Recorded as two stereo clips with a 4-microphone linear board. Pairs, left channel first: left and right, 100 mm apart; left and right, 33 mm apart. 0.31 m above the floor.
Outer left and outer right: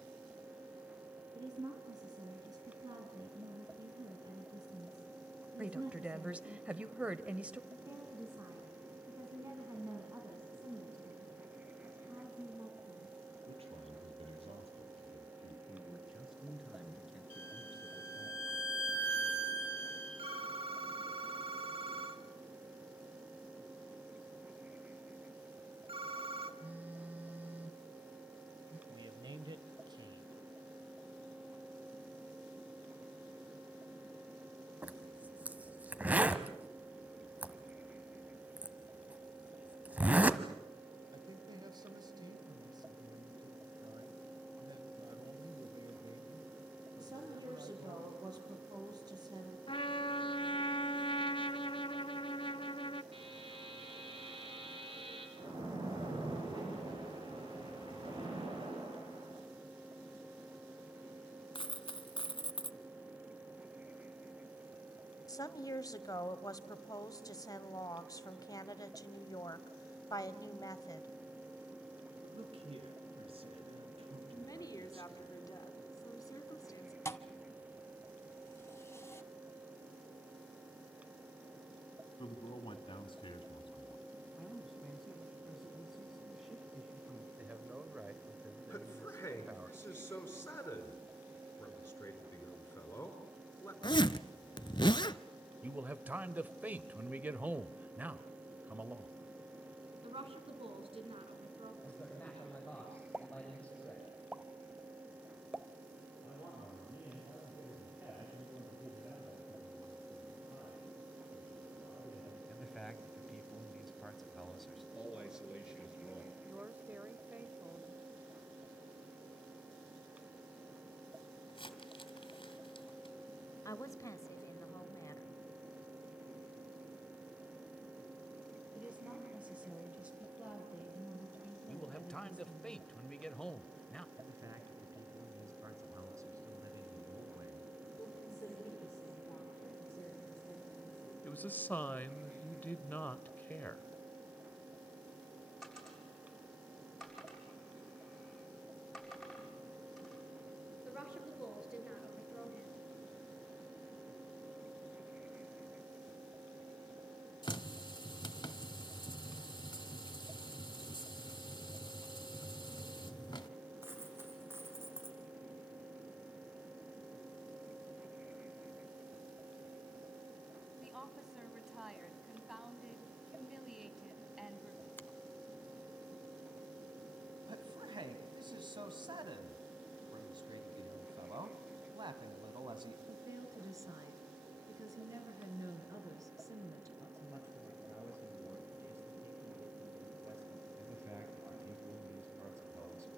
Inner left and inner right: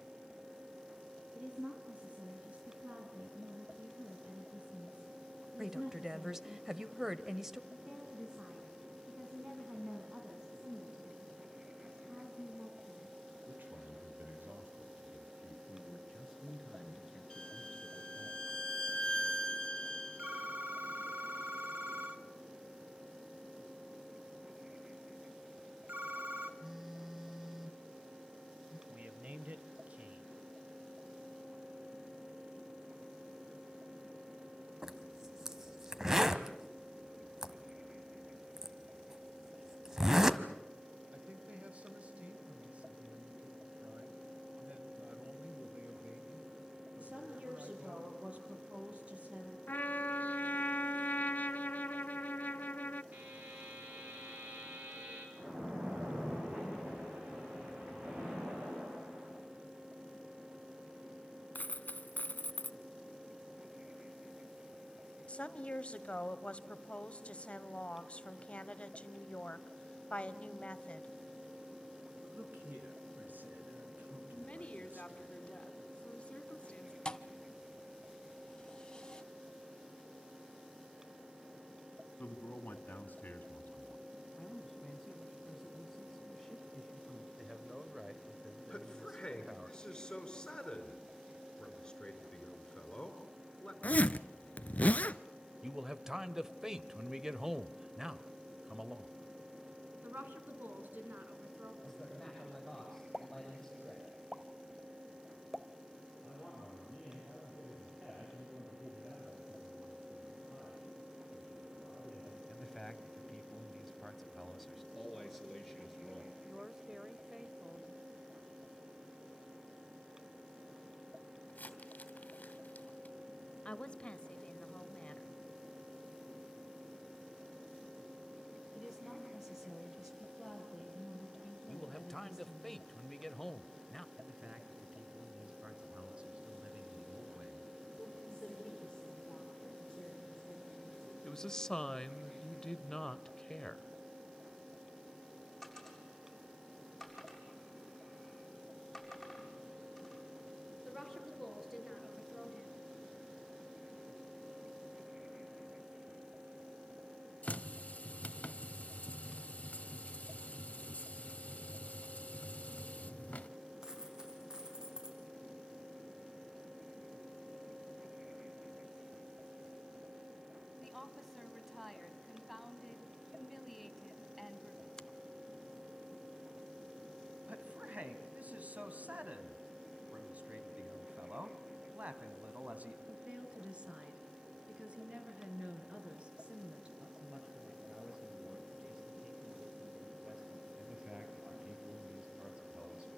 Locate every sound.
1.4 s a woman speaking: 40° right (ahead or behind), 3 m
5.6 s a woman speaking: 15° right (ahead or behind), 1.3 m
7.7 s a woman speaking: 25° right (ahead or behind), 4 m
13.5 s a man speaking: 75° right (ahead or behind), 7.5 m
15.7 s a man speaking: 5° right (ahead or behind), 5.5 m
17.3 s a violin: 20° left (ahead or behind), 4.5 m
20.2 s a phone ringing: 65° right (ahead or behind), 2.5 m
26.6 s a phone buzzing: 15° right (ahead or behind), 0.6 m
28.9 s a man speaking: 45° right (ahead or behind), 1.2 m
34.8 s a zipper: 15° right (ahead or behind), 1.5 m
41.1 s a man speaking: 45° right (ahead or behind), 2 m
47.0 s a woman speaking: 40° right (ahead or behind), 7 m
49.7 s a trumpet: 60° left (ahead or behind), 0.7 m
53.1 s a buzzer: 65° right (ahead or behind), 5.5 m
55.4 s a splash: 50° right (ahead or behind), 8.5 m
61.5 s a dropped coin: 60° left (ahead or behind), 0.9 m
65.3 s a woman speaking: 40° left (ahead or behind), 1.5 m
72.2 s a man speaking: 70° right (ahead or behind), 5 m
74.3 s a woman speaking: 35° left (ahead or behind), 2.5 m
77.0 s a thud: 25° left (ahead or behind), 1.0 m
82.2 s a man speaking: 55° left (ahead or behind), 2 m
84.3 s a man speaking: centre (ahead or behind), 2 m
87.4 s a man speaking: 15° right (ahead or behind), 1.1 m
88.7 s a man speaking: 20° left (ahead or behind), 5 m
93.8 s a zipper: 50° left (ahead or behind), 0.7 m
95.6 s a man speaking: 15° right (ahead or behind), 1.1 m
100.0 s a woman speaking: 70° right (ahead or behind), 4 m
101.8 s a man speaking: 10° left (ahead or behind), 9.5 m
103.1 s a pop: 10° right (ahead or behind), 1.1 m
106.2 s a man speaking: 20° right (ahead or behind), 8 m
112.5 s a man speaking: centre (ahead or behind), 2 m
115.0 s a man speaking: 5° right (ahead or behind), 5.5 m
116.5 s a woman speaking: 20° right (ahead or behind), 0.9 m
121.5 s crumpling: 55° left (ahead or behind), 2.5 m
123.7 s a woman speaking: 30° left (ahead or behind), 1.2 m
128.8 s a woman speaking: 15° right (ahead or behind), 6.5 m
131.7 s a man speaking: 10° left (ahead or behind), 1.1 m
134.2 s a man speaking: 30° right (ahead or behind), 3 m
138.0 s a woman speaking: 20° left (ahead or behind), 5.5 m
141.2 s a woman speaking: 20° left (ahead or behind), 0.9 m
145.6 s a dropped coin: centre (ahead or behind), 7 m
150.8 s a woman speaking: 10° right (ahead or behind), 5 m
157.4 s a running tap: 50° left (ahead or behind), 1.0 m
163.8 s a dropped coin: 25° right (ahead or behind), 5 m
170.8 s a woman speaking: 5° right (ahead or behind), 2.0 m
175.0 s a finger snap: 20° left (ahead or behind), 0.8 m
177.5 s a man speaking: 50° right (ahead or behind), 2 m
183.1 s a woman speaking: 35° right (ahead or behind), 3.5 m
187.0 s a man speaking: 25° right (ahead or behind), 8 m
190.8 s a man speaking: 30° right (ahead or behind), 6.5 m